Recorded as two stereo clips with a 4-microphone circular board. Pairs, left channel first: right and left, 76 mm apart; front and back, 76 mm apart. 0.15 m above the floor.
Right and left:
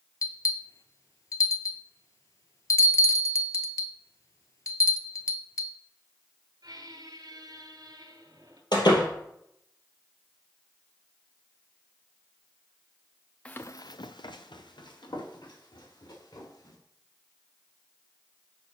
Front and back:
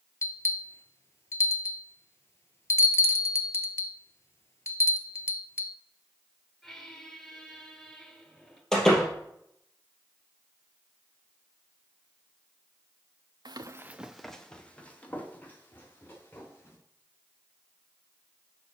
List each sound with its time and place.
0.2 s a bell: 50° right, 0.7 m
6.6 s a squeak: 85° left, 1.9 m
8.7 s a door slam: 85° right, 2.5 m
13.4 s running footsteps: 165° right, 0.7 m; by 16.8 s 65° right, 4.5 m